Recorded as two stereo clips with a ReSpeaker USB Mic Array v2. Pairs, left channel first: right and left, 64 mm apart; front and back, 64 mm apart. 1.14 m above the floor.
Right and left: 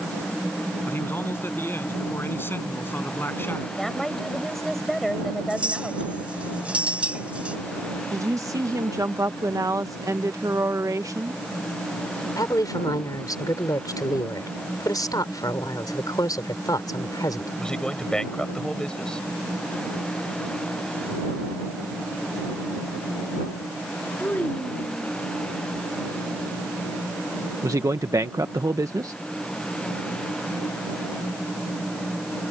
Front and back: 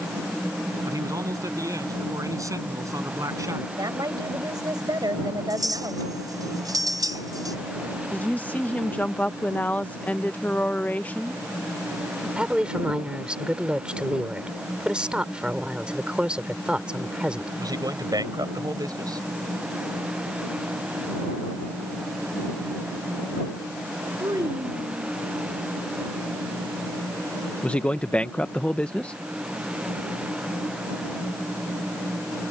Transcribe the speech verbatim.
But he was almost at the edge before any sentinel saw the black shadow. That might make the distance better than it does now. Did you see him jump up when Alice ended her oration? Happily for my nerves, a good lurch to leeward put a stop for a while to the course of her thoughts on the present. Was he going to bankrupt the whole business? Was he going to bankrupt the whole business?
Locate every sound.
0.8 s a man speaking: 145° right
3.8 s a woman speaking: 175° right
5.5 s a clink: 160° left
8.1 s a woman speaking: 65° left
12.4 s a woman speaking: 105° right
17.6 s a man speaking: 170° right
24.2 s a child speaking: 155° right
27.6 s a man speaking: 70° left